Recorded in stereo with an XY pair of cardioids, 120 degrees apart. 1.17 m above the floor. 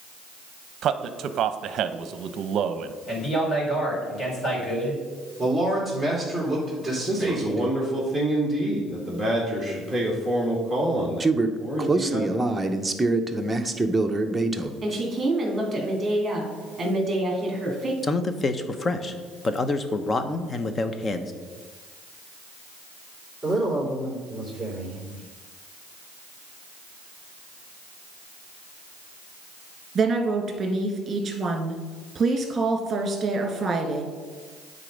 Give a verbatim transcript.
cut that took off the head was a little low. And, and be on thy guard against thy good. The Lord's master looked disdainfully. It's a wonderful thing indeed that the badger should pay a formal call on them. Schubert, closely allied in spirit to the master builder Beethoven. And she came and looked at Medea, and Medea hid her face. Some of the fish were fresh, but others were rotten and without heads. The little old woman was very angry. Then I wrote beneath each one, please call Thursday or Friday.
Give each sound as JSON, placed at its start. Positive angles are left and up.
{"t": 0.8, "sound": "a man speaking", "azimuth_deg": -55, "distance_m": 0.7}
{"t": 3.1, "sound": "a man speaking", "azimuth_deg": 30, "distance_m": 4.0}
{"t": 5.4, "sound": "a man speaking", "azimuth_deg": 5, "distance_m": 3.0}
{"t": 7.1, "sound": "a man speaking", "azimuth_deg": 0, "distance_m": 2.0}
{"t": 11.2, "sound": "a man speaking", "azimuth_deg": -10, "distance_m": 0.9}
{"t": 14.8, "sound": "a woman speaking", "azimuth_deg": -25, "distance_m": 2.5}
{"t": 18.0, "sound": "a man speaking", "azimuth_deg": 30, "distance_m": 0.8}
{"t": 23.4, "sound": "a woman speaking", "azimuth_deg": 5, "distance_m": 3.5}
{"t": 29.9, "sound": "a woman speaking", "azimuth_deg": -35, "distance_m": 1.8}